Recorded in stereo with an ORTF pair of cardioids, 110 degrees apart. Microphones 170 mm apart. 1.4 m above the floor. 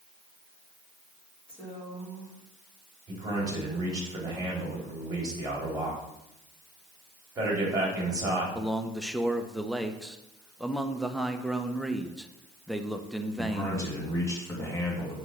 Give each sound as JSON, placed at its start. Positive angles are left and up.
{"t": 1.5, "sound": "a woman speaking", "azimuth_deg": 5, "distance_m": 3.0}
{"t": 3.1, "sound": "a man speaking", "azimuth_deg": -20, "distance_m": 3.5}
{"t": 8.6, "sound": "a man speaking", "azimuth_deg": 0, "distance_m": 0.8}
{"t": 13.4, "sound": "a man speaking", "azimuth_deg": 15, "distance_m": 3.0}